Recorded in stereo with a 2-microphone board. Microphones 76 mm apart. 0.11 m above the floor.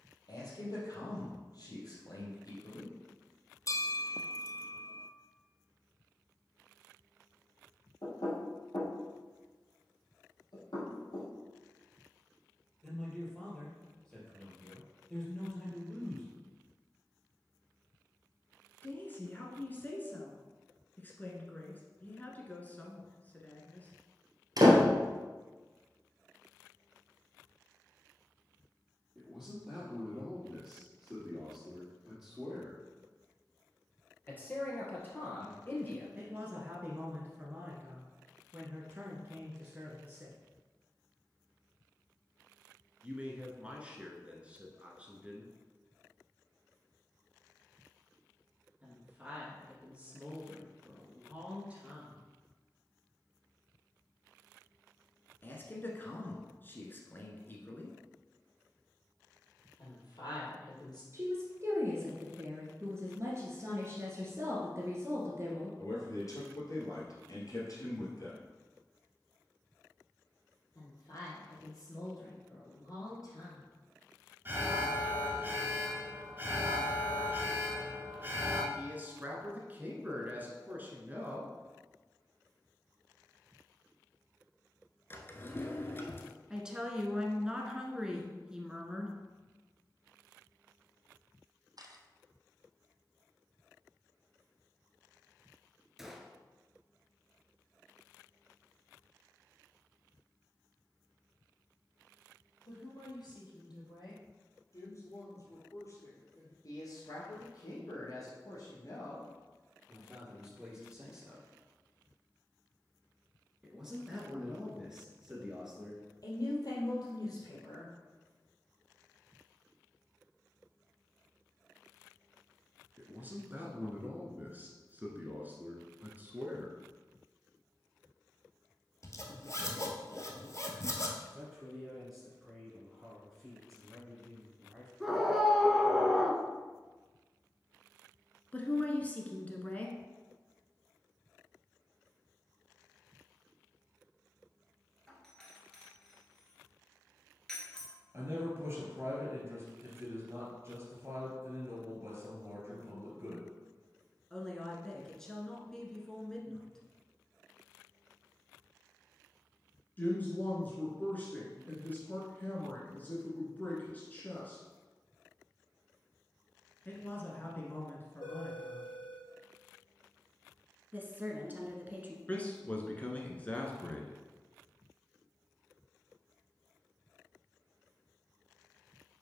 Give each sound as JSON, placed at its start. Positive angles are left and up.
{"t": 0.3, "sound": "a man speaking", "side_deg": 60, "distance_m": 3.0}
{"t": 3.7, "sound": "a bell", "side_deg": 50, "distance_m": 0.6}
{"t": 8.0, "sound": "knocking", "side_deg": 70, "distance_m": 2.5}
{"t": 12.8, "sound": "a man speaking", "side_deg": 10, "distance_m": 3.0}
{"t": 18.8, "sound": "a woman speaking", "side_deg": 25, "distance_m": 1.4}
{"t": 22.0, "sound": "a woman speaking", "side_deg": 20, "distance_m": 1.3}
{"t": 24.6, "sound": "a door slam", "side_deg": -55, "distance_m": 1.6}
{"t": 29.1, "sound": "a man speaking", "side_deg": 5, "distance_m": 3.0}
{"t": 34.3, "sound": "a man speaking", "side_deg": 25, "distance_m": 2.5}
{"t": 36.1, "sound": "a man speaking", "side_deg": -25, "distance_m": 1.2}
{"t": 43.0, "sound": "a man speaking", "side_deg": -15, "distance_m": 1.2}
{"t": 48.8, "sound": "a woman speaking", "side_deg": -15, "distance_m": 2.0}
{"t": 55.4, "sound": "a man speaking", "side_deg": 25, "distance_m": 1.2}
{"t": 59.8, "sound": "a woman speaking", "side_deg": 65, "distance_m": 3.5}
{"t": 61.1, "sound": "a woman speaking", "side_deg": -35, "distance_m": 1.6}
{"t": 65.8, "sound": "a man speaking", "side_deg": 50, "distance_m": 2.5}
{"t": 70.8, "sound": "a woman speaking", "side_deg": 45, "distance_m": 2.5}
{"t": 74.5, "sound": "an alarm", "side_deg": -30, "distance_m": 1.1}
{"t": 78.8, "sound": "a man speaking", "side_deg": -25, "distance_m": 1.5}
{"t": 85.1, "sound": "a drawer", "side_deg": 30, "distance_m": 0.8}
{"t": 86.5, "sound": "a woman speaking", "side_deg": -10, "distance_m": 1.1}
{"t": 91.8, "sound": "a camera shutter", "side_deg": -55, "distance_m": 1.0}
{"t": 96.0, "sound": "a gunshot", "side_deg": -5, "distance_m": 0.9}
{"t": 102.7, "sound": "a woman speaking", "side_deg": 70, "distance_m": 3.5}
{"t": 104.7, "sound": "a woman speaking", "side_deg": 40, "distance_m": 2.5}
{"t": 106.6, "sound": "a man speaking", "side_deg": 50, "distance_m": 1.9}
{"t": 109.9, "sound": "a man speaking", "side_deg": -5, "distance_m": 2.5}
{"t": 113.6, "sound": "a man speaking", "side_deg": -5, "distance_m": 2.0}
{"t": 116.2, "sound": "a woman speaking", "side_deg": 55, "distance_m": 3.0}
{"t": 123.0, "sound": "a man speaking", "side_deg": -25, "distance_m": 1.4}
{"t": 129.0, "sound": "a zipper", "side_deg": 45, "distance_m": 1.0}
{"t": 131.3, "sound": "a man speaking", "side_deg": 0, "distance_m": 1.7}
{"t": 135.0, "sound": "a scream", "side_deg": -5, "distance_m": 1.3}
{"t": 138.5, "sound": "a woman speaking", "side_deg": 20, "distance_m": 1.1}
{"t": 145.1, "sound": "a doorbell", "side_deg": 5, "distance_m": 2.0}
{"t": 148.1, "sound": "a man speaking", "side_deg": -35, "distance_m": 2.5}
{"t": 154.3, "sound": "a woman speaking", "side_deg": 10, "distance_m": 1.5}
{"t": 160.0, "sound": "a woman speaking", "side_deg": 20, "distance_m": 1.8}
{"t": 166.8, "sound": "a man speaking", "side_deg": 30, "distance_m": 1.6}
{"t": 168.2, "sound": "a phone ringing", "side_deg": 75, "distance_m": 3.0}
{"t": 170.9, "sound": "a woman speaking", "side_deg": -25, "distance_m": 1.2}
{"t": 172.3, "sound": "a man speaking", "side_deg": 20, "distance_m": 1.1}